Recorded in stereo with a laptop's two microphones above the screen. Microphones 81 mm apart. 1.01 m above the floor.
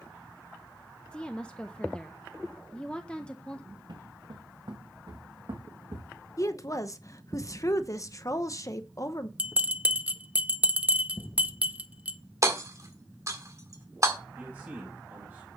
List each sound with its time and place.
1.1 s a woman speaking: 15° left (ahead or behind), 0.6 m
3.7 s footsteps: 75° right (ahead or behind), 5.5 m; by 6.3 s 60° right (ahead or behind), 4 m
6.4 s a woman speaking: 40° left (ahead or behind), 0.8 m
9.4 s a bell: 20° right (ahead or behind), 0.7 m
12.4 s hammering: 40° right (ahead or behind), 1.9 m
14.4 s a man speaking: 25° right (ahead or behind), 1.7 m